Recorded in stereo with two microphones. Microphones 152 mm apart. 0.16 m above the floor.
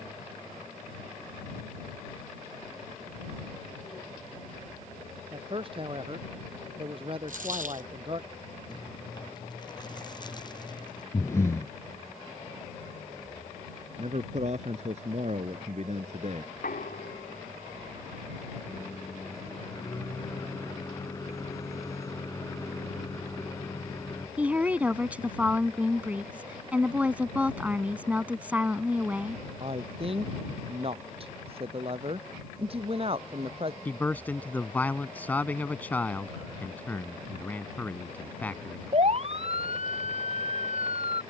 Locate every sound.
5.3 s a man speaking: 40° right (ahead or behind)
7.3 s a dropped coin: 70° right (ahead or behind)
8.7 s chewing: 30° left (ahead or behind)
11.1 s breathing: 20° left (ahead or behind)
14.0 s a man speaking: 55° right (ahead or behind)
16.6 s knocking: 80° left
18.7 s a microwave: 25° left (ahead or behind)
24.4 s a woman speaking: 10° right (ahead or behind)
29.6 s a woman speaking: 40° right (ahead or behind)
33.9 s a man speaking: 10° left (ahead or behind)
38.9 s a siren: 45° right (ahead or behind)